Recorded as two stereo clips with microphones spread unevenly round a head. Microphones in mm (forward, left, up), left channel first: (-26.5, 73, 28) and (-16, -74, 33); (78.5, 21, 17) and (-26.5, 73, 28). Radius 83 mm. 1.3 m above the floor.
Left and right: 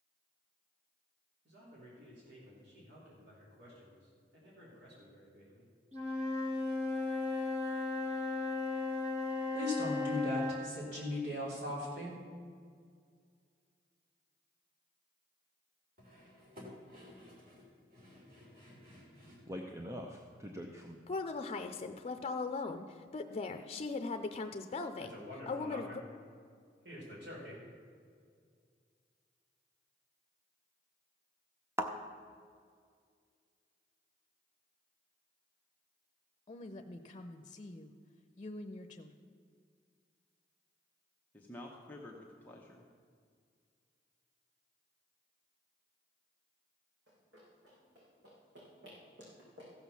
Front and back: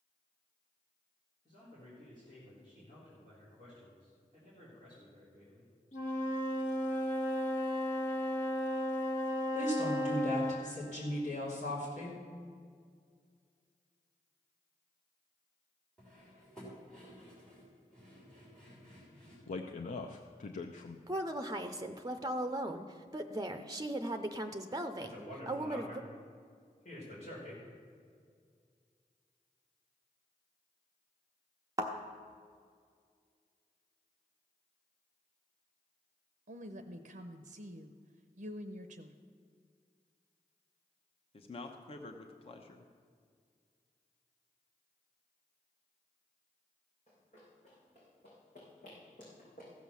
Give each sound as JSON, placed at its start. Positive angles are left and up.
{"t": 1.4, "sound": "a man speaking", "azimuth_deg": -85, "distance_m": 3.5}
{"t": 5.9, "sound": "a flute", "azimuth_deg": -40, "distance_m": 2.0}
{"t": 9.6, "sound": "a woman speaking", "azimuth_deg": -65, "distance_m": 3.5}
{"t": 16.0, "sound": "cutlery clinking", "azimuth_deg": -115, "distance_m": 3.0}
{"t": 19.5, "sound": "a man speaking", "azimuth_deg": -15, "distance_m": 0.7}
{"t": 21.1, "sound": "a woman speaking", "azimuth_deg": 105, "distance_m": 0.6}
{"t": 25.0, "sound": "a man speaking", "azimuth_deg": -75, "distance_m": 5.5}
{"t": 31.8, "sound": "a thud", "azimuth_deg": -150, "distance_m": 0.8}
{"t": 36.5, "sound": "a woman speaking", "azimuth_deg": 155, "distance_m": 0.6}
{"t": 41.3, "sound": "a man speaking", "azimuth_deg": 15, "distance_m": 0.9}
{"t": 47.1, "sound": "running footsteps", "azimuth_deg": -85, "distance_m": 6.0}